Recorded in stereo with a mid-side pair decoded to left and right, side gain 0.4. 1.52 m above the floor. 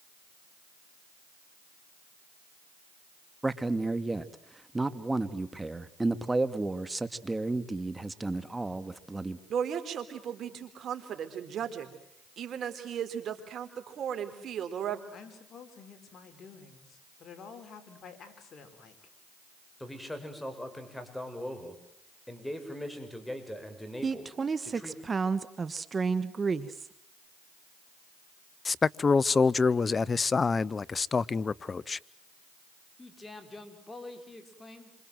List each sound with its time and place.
3.4 s a man speaking: 15° right, 2.0 m
9.5 s a woman speaking: 65° right, 4 m
15.1 s a woman speaking: 55° left, 5.5 m
19.8 s a man speaking: 10° left, 7 m
24.0 s a woman speaking: 35° right, 1.5 m
28.6 s a man speaking: 35° left, 0.8 m
33.0 s a man speaking: 25° left, 5.5 m